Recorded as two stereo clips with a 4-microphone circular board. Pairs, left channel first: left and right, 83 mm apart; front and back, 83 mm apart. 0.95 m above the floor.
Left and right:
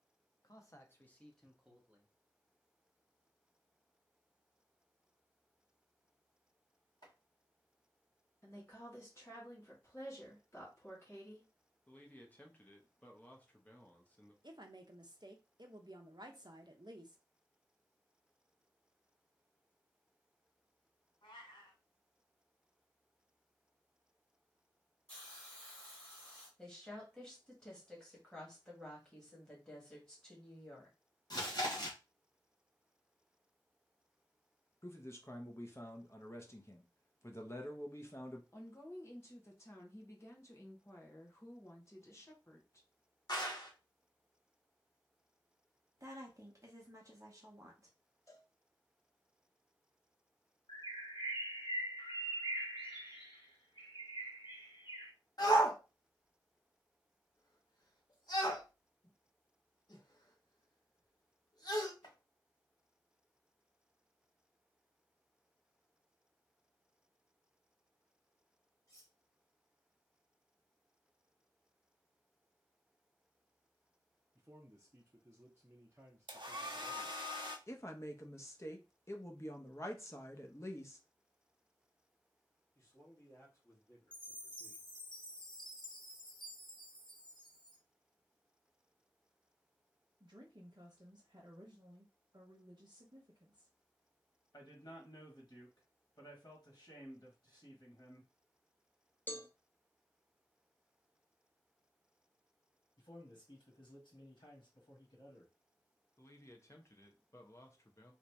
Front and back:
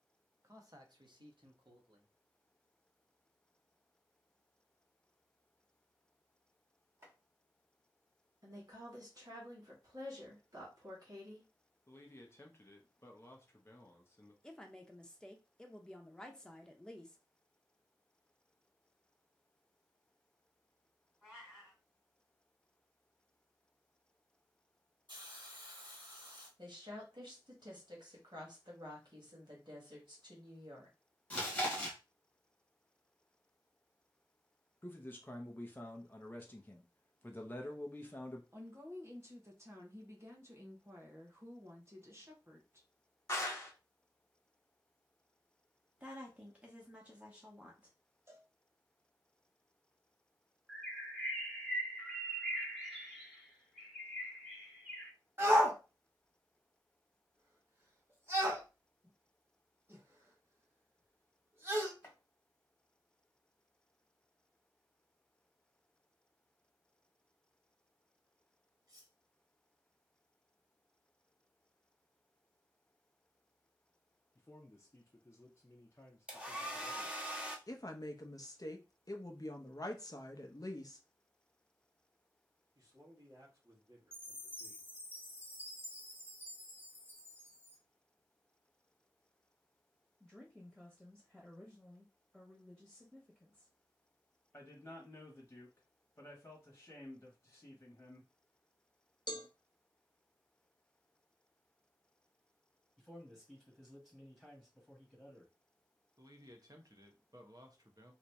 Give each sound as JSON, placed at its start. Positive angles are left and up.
{"t": 0.4, "sound": "a man speaking", "azimuth_deg": 130, "distance_m": 0.9}
{"t": 7.0, "sound": "chopping", "azimuth_deg": 120, "distance_m": 1.5}
{"t": 8.4, "sound": "a woman speaking", "azimuth_deg": 145, "distance_m": 1.5}
{"t": 11.9, "sound": "a man speaking", "azimuth_deg": 30, "distance_m": 0.8}
{"t": 14.4, "sound": "a woman speaking", "azimuth_deg": -80, "distance_m": 0.7}
{"t": 21.2, "sound": "a cat meowing", "azimuth_deg": 100, "distance_m": 1.9}
{"t": 25.1, "sound": "a hiss", "azimuth_deg": 160, "distance_m": 1.9}
{"t": 26.6, "sound": "a woman speaking", "azimuth_deg": 165, "distance_m": 1.6}
{"t": 31.3, "sound": "chewing", "azimuth_deg": 70, "distance_m": 1.5}
{"t": 34.8, "sound": "a man speaking", "azimuth_deg": 55, "distance_m": 0.8}
{"t": 38.5, "sound": "a woman speaking", "azimuth_deg": 135, "distance_m": 1.0}
{"t": 43.3, "sound": "a clap", "azimuth_deg": 55, "distance_m": 1.0}
{"t": 46.0, "sound": "a woman speaking", "azimuth_deg": -115, "distance_m": 0.9}
{"t": 48.3, "sound": "a cowbell", "azimuth_deg": 130, "distance_m": 0.8}
{"t": 50.7, "sound": "a bird", "azimuth_deg": 90, "distance_m": 1.3}
{"t": 55.4, "sound": "a shout", "azimuth_deg": 120, "distance_m": 1.3}
{"t": 62.0, "sound": "chopping", "azimuth_deg": 65, "distance_m": 1.3}
{"t": 68.9, "sound": "cutlery clinking", "azimuth_deg": 140, "distance_m": 1.4}
{"t": 74.3, "sound": "a man speaking", "azimuth_deg": -45, "distance_m": 0.6}
{"t": 76.3, "sound": "a hair dryer", "azimuth_deg": -105, "distance_m": 0.7}
{"t": 77.7, "sound": "a woman speaking", "azimuth_deg": 40, "distance_m": 0.7}
{"t": 82.8, "sound": "a man speaking", "azimuth_deg": 140, "distance_m": 1.5}
{"t": 84.1, "sound": "a chime", "azimuth_deg": 115, "distance_m": 1.0}
{"t": 90.2, "sound": "a woman speaking", "azimuth_deg": -85, "distance_m": 1.0}
{"t": 94.5, "sound": "a man speaking", "azimuth_deg": 60, "distance_m": 1.3}
{"t": 99.3, "sound": "a cowbell", "azimuth_deg": 20, "distance_m": 0.5}
{"t": 103.0, "sound": "a man speaking", "azimuth_deg": 95, "distance_m": 2.0}
{"t": 106.2, "sound": "a man speaking", "azimuth_deg": 140, "distance_m": 0.8}